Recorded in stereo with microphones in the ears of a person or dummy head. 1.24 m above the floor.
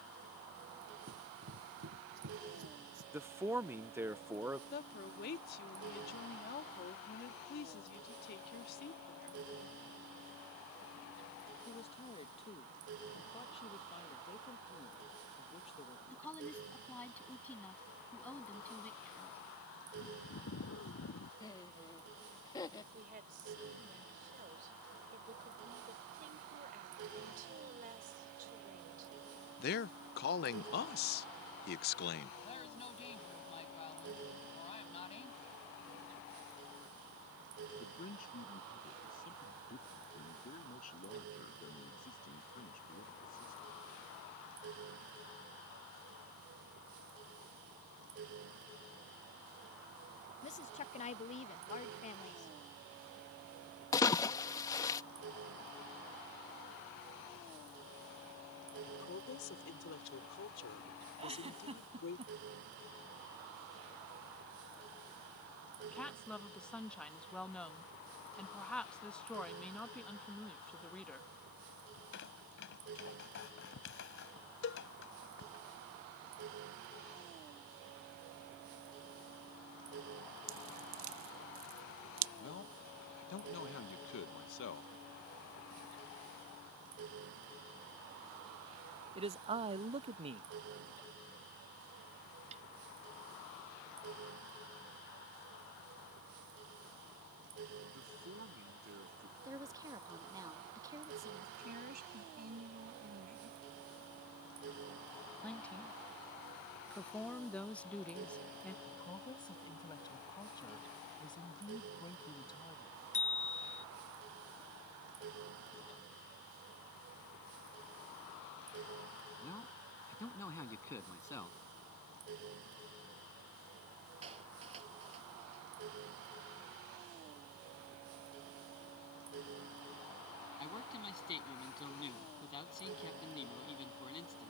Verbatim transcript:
The forming, therefore, of... Supper awaits you in the adjoining alcove when it pleases you to take your seat there. He was tired, too, and thought she would find a vacant room of which there were... The colonists applied to Utina, who owed them to Victor. We had so many shows that we could neither think or act until last trained. They're calling us, he exclaimed. There is no danger of my father, for I am not angry. The French New Republic is something different and very much larger than the existing French political system. Missus Chuck and I believe in large families. Progress of intellectual culture is indeed great. Cat's love of the sunshine is well known, and perhaps this story may not be unfamiliar to the reader. Well, I don't know how you could myself. It is I, look at me. There was care upon it now, a care that seemed cherished and annual illusion. nineteen. Perform those duties, and progress of intellectual culture is indeed greatly retarded. Well, I don't know how you could myself. I worked in my stateroom until noon, without seeing Captain Nemo even for an instant.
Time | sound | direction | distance
1.1 | running footsteps | 40° right (ahead or behind) | ?
3.1 | a man speaking | 10° right (ahead or behind) | ?
4.7 | a woman speaking | 55° left (ahead or behind) | ?
11.7 | a woman speaking | 30° left (ahead or behind) | ?
16.1 | a woman speaking | 10° left (ahead or behind) | ?
19.9 | a bird | 65° left (ahead or behind) | ?
21.4 | laughter | 20° left (ahead or behind) | ?
22.9 | a woman speaking | 45° right (ahead or behind) | ?
29.6 | a man speaking | 50° left (ahead or behind) | ?
32.4 | a woman speaking | 35° left (ahead or behind) | ?
37.8 | a man speaking | 40° left (ahead or behind) | ?
50.4 | a woman speaking | 35° left (ahead or behind) | ?
53.9 | a splash | 20° left (ahead or behind) | ?
58.9 | a woman speaking | 80° left | ?
61.2 | a giggle | 30° right (ahead or behind) | ?
65.9 | a woman speaking | 5° left (ahead or behind) | ?
71.9 | a squeak | 60° left (ahead or behind) | ?
74.6 | a cowbell | 60° left (ahead or behind) | ?
80.5 | dripping | 75° right (ahead or behind) | ?
82.4 | a man speaking | 75° left (ahead or behind) | ?
89.2 | a man speaking | 30° right (ahead or behind) | ?
92.5 | a snare drum | 35° right (ahead or behind) | ?
97.9 | a man speaking | 70° right (ahead or behind) | ?
99.4 | a woman speaking | 20° right (ahead or behind) | ?
101.6 | a woman speaking | 45° right (ahead or behind) | ?
105.4 | a woman speaking | 10° left (ahead or behind) | ?
108.8 | a woman speaking | 20° left (ahead or behind) | ?
113.1 | a bicycle bell | 35° left (ahead or behind) | ?
119.4 | a man speaking | 15° left (ahead or behind) | ?
124.2 | a clap | 35° right (ahead or behind) | ?
130.6 | a man speaking | 25° left (ahead or behind) | ?